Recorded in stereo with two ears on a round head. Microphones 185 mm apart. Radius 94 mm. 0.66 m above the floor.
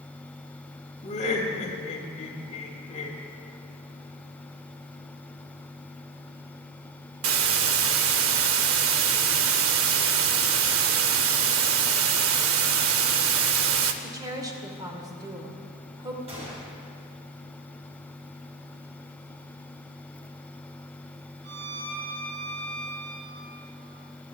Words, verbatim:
cherished the father's duel. Hope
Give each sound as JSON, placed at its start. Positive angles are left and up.
{"t": 1.0, "sound": "laughter", "side_deg": 30, "distance_m": 1.5}
{"t": 7.2, "sound": "a hiss", "side_deg": -70, "distance_m": 0.7}
{"t": 14.0, "sound": "a woman speaking", "side_deg": -20, "distance_m": 2.0}
{"t": 16.3, "sound": "a gunshot", "side_deg": -30, "distance_m": 4.5}
{"t": 21.4, "sound": "a violin", "side_deg": -30, "distance_m": 2.0}